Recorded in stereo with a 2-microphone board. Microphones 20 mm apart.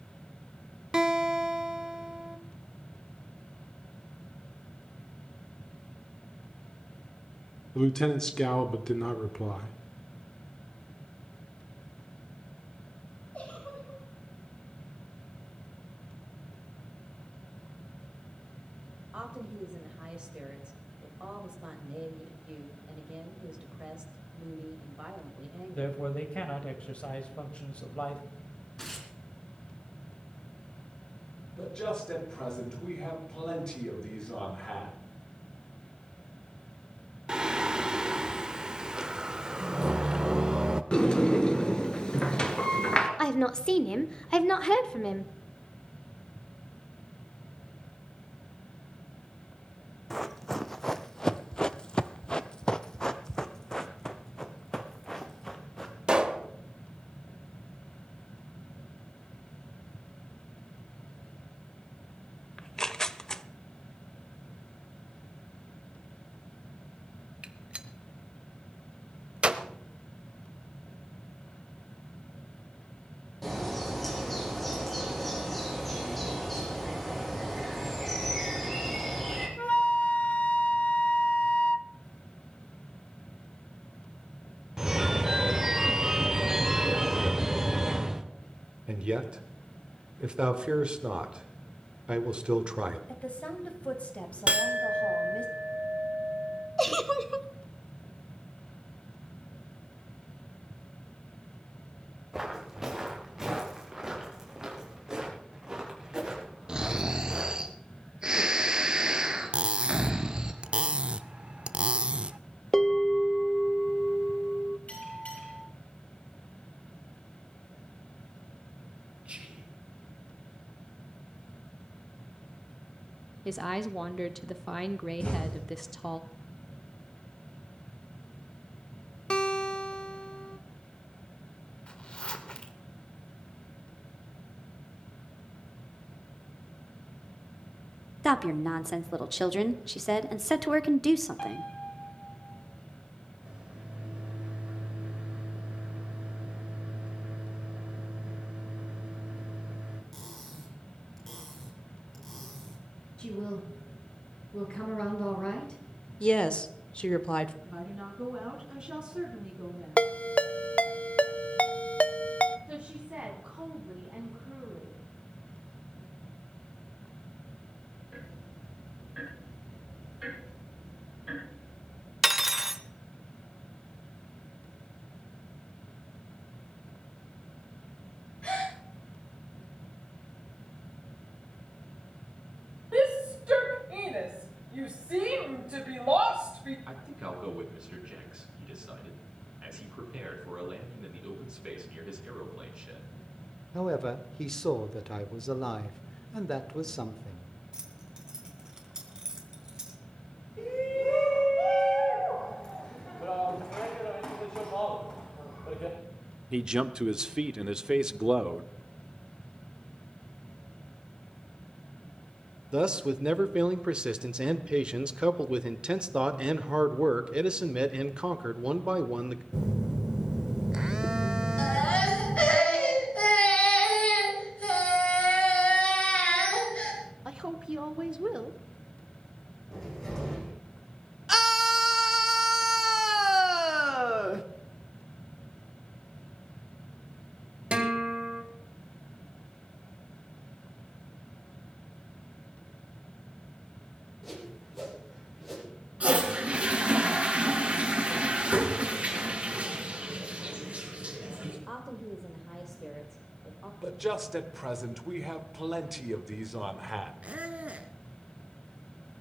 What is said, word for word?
The lieutenant scowled but did not reply. Often he was in the highest spirits, but all was spontaneity and few, and again he was depressed, moody, and violently angry. Therefore they cannot exercise functions of life. But just at present we have plenty of these on hand. I have not seen him. I have not heard from him. And yet, if thou fearest not, I will still try it. At the sound of footsteps along the hall, Miss... His eyes wandered to the fine gray head of this tall... Stop your nonsense, little children, she said, and set to work and do something. She will, will come around all right? Yes, she replied. If I do not go out, I shall certainly go back. So she said, coldly and cruelly. You seem to be lost. Be I think I'll go with Mister Jenks, he decided, as he prepared for a landing in the open space near his aeroplane shed. However, he saw that I was alive, and that was something. He jumped to his feet and his face glowed. Thus, with never-failing persistence and patience, coupled with intense thought and hard work, Edison met and conquered one by one the... I hope he always will. But just at present, we have plenty of these on hand.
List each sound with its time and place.
0.9 s a guitar: 30° right (ahead or behind), 1.5 m
7.8 s a man speaking: 25° left (ahead or behind), 1.0 m
13.3 s a giggle: 90° left, 7.5 m
19.1 s a woman speaking: 40° right (ahead or behind), 2.5 m
25.7 s a man speaking: 55° left (ahead or behind), 2.5 m
28.8 s tearing paper: 10° left (ahead or behind), 3.5 m
31.6 s a man speaking: 30° left (ahead or behind), 9 m
37.3 s singing: 35° right (ahead or behind), 1.0 m
40.9 s a sliding door: 35° left (ahead or behind), 1.9 m
43.2 s a woman speaking: 35° left (ahead or behind), 1.0 m
50.1 s running footsteps: 10° left (ahead or behind), 1.2 m
56.1 s a pop: 45° right (ahead or behind), 1.4 m
62.6 s tearing paper: 20° left (ahead or behind), 0.6 m
67.4 s a gunshot: 55° right (ahead or behind), 1.1 m
73.4 s a bird: 5° left (ahead or behind), 7.5 m
79.6 s a flute: 70° left (ahead or behind), 0.6 m
84.8 s a phone ringing: 25° right (ahead or behind), 1.1 m
88.9 s a man speaking: 45° right (ahead or behind), 1.8 m
93.1 s a woman speaking: 70° left (ahead or behind), 2.5 m
94.5 s a clink: 55° right (ahead or behind), 1.2 m
96.8 s a giggle: 5° left (ahead or behind), 0.8 m
102.3 s footsteps: 15° right (ahead or behind), 4 m; by 107.7 s 30° right (ahead or behind), 9 m
106.7 s snoring: 35° right (ahead or behind), 1.6 m
109.5 s cutlery clinking: 50° right (ahead or behind), 0.5 m
112.7 s a bell: 20° left (ahead or behind), 0.5 m
114.9 s a bell: 85° left, 7 m
119.2 s whispering: 60° right (ahead or behind), 4.5 m
123.5 s a woman speaking: 10° left (ahead or behind), 0.7 m
125.2 s an explosion: 60° left (ahead or behind), 5 m
129.3 s a guitar: 40° left (ahead or behind), 0.6 m
131.9 s a zipper: 45° left (ahead or behind), 1.7 m
138.2 s a woman speaking: 5° left (ahead or behind), 0.9 m
141.4 s a piano: 60° left (ahead or behind), 2 m
143.4 s a microwave: 50° right (ahead or behind), 1.9 m
150.1 s cutlery clinking: 10° left (ahead or behind), 5.5 m
153.2 s a woman speaking: 40° left (ahead or behind), 6.5 m
156.2 s a woman speaking: 45° left (ahead or behind), 1.1 m
157.7 s a woman speaking: 45° right (ahead or behind), 4.5 m
160.0 s a ringtone: 65° left (ahead or behind), 0.5 m
162.7 s a woman speaking: 60° right (ahead or behind), 4 m
168.1 s ticking: 15° right (ahead or behind), 6 m
172.2 s cutlery clinking: 5° right (ahead or behind), 0.8 m
178.4 s a gasp: 55° left (ahead or behind), 8.5 m
182.9 s a shout: 60° right (ahead or behind), 2.5 m
186.9 s a man speaking: 45° right (ahead or behind), 5 m
193.7 s a man speaking: 25° left (ahead or behind), 1.0 m
197.7 s keys jangling: 35° right (ahead or behind), 3 m
200.6 s a shout: 35° left (ahead or behind), 2.5 m
206.5 s a man speaking: 30° right (ahead or behind), 0.8 m
212.7 s a man speaking: 40° right (ahead or behind), 1.2 m
219.5 s a phone buzzing: 35° right (ahead or behind), 0.5 m
221.6 s a baby crying: 70° left (ahead or behind), 4 m
227.2 s a woman speaking: 35° right (ahead or behind), 1.5 m
229.7 s a cupboard door: 20° left (ahead or behind), 8.5 m
231.3 s a scream: 15° right (ahead or behind), 1.1 m
237.7 s a guitar: 55° right (ahead or behind), 2.5 m
244.2 s a whoosh: 5° left (ahead or behind), 9 m
246.0 s a toilet flushing: 70° right (ahead or behind), 5 m
251.7 s a woman speaking: 10° left (ahead or behind), 1.6 m
253.8 s a man speaking: 10° right (ahead or behind), 1.8 m
257.2 s a squeak: 70° right (ahead or behind), 1.3 m